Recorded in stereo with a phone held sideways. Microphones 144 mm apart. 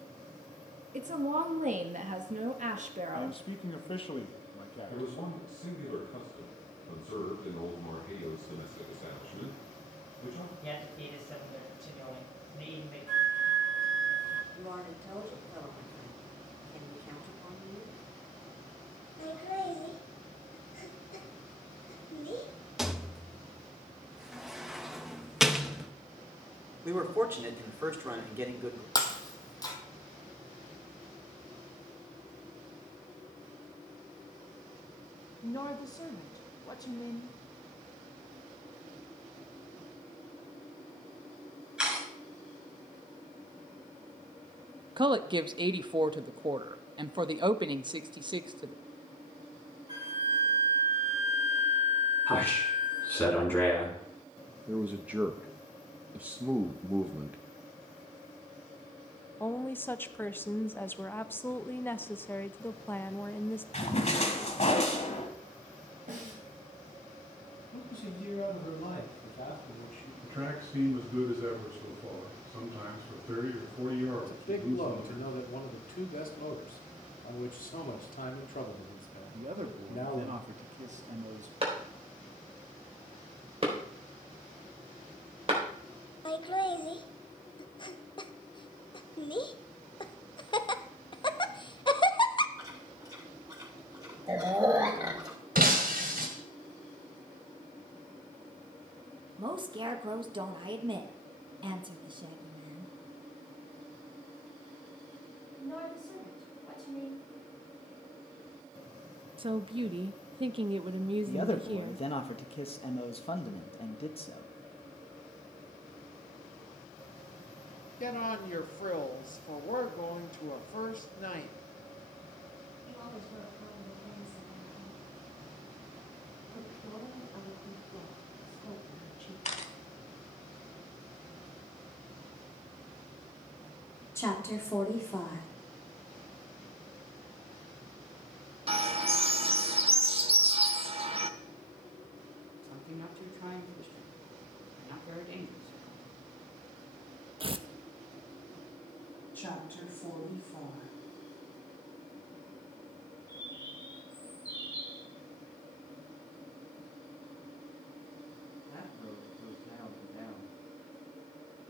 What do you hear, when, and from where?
0.9 s a woman speaking: 60° right (ahead or behind), 1.1 m
3.1 s a man speaking: 40° left (ahead or behind), 1.4 m
4.9 s a man speaking: 75° left (ahead or behind), 4.5 m
10.6 s a man speaking: 15° left (ahead or behind), 5.5 m
13.1 s a flute: 60° right (ahead or behind), 3.5 m
14.5 s a woman speaking: 15° right (ahead or behind), 5 m
19.2 s laughter: 75° left (ahead or behind), 8.5 m
22.8 s a rattle: centre (ahead or behind), 0.8 m
26.9 s a man speaking: 15° right (ahead or behind), 2.5 m
28.9 s breaking glass: 25° left (ahead or behind), 2.5 m
35.4 s a woman speaking: 25° left (ahead or behind), 1.0 m
41.8 s a camera shutter: 5° right (ahead or behind), 6.5 m
45.0 s a woman speaking: 35° right (ahead or behind), 0.6 m
49.9 s a flute: 30° right (ahead or behind), 4.5 m
52.3 s a man speaking: 15° left (ahead or behind), 7.5 m
54.7 s a man speaking: 10° right (ahead or behind), 0.7 m
59.4 s a woman speaking: 15° left (ahead or behind), 0.6 m
63.7 s a splash: 50° left (ahead or behind), 1.5 m
66.1 s a snare drum: 60° right (ahead or behind), 3 m
67.7 s a man speaking: 80° left, 5.5 m
70.2 s a man speaking: 25° right (ahead or behind), 4 m
74.2 s a man speaking: 75° left (ahead or behind), 2 m
79.3 s a man speaking: 55° right (ahead or behind), 1.2 m
81.6 s a clap: 40° right (ahead or behind), 3.5 m
86.2 s laughter: 35° left (ahead or behind), 0.8 m
92.6 s chewing: 25° right (ahead or behind), 3 m
95.5 s breaking glass: 80° right, 2 m
99.4 s a woman speaking: 35° right (ahead or behind), 1.3 m
105.6 s a woman speaking: 10° left (ahead or behind), 6 m
109.4 s a woman speaking: 40° right (ahead or behind), 0.5 m
111.3 s a man speaking: 40° left (ahead or behind), 1.2 m
118.0 s a woman speaking: 65° left (ahead or behind), 1.2 m
122.8 s a woman speaking: 5° left (ahead or behind), 5 m
126.5 s a woman speaking: 5° left (ahead or behind), 7 m
129.4 s a camera shutter: 50° left (ahead or behind), 1.3 m
134.2 s a woman speaking: 20° left (ahead or behind), 2.5 m
138.7 s a bird: 40° right (ahead or behind), 0.8 m
142.6 s a man speaking: 40° right (ahead or behind), 3.5 m
147.4 s tearing paper: 40° right (ahead or behind), 0.5 m
149.3 s a woman speaking: 15° left (ahead or behind), 7 m
153.3 s a bird: 25° left (ahead or behind), 4 m
158.7 s a man speaking: 25° left (ahead or behind), 6.5 m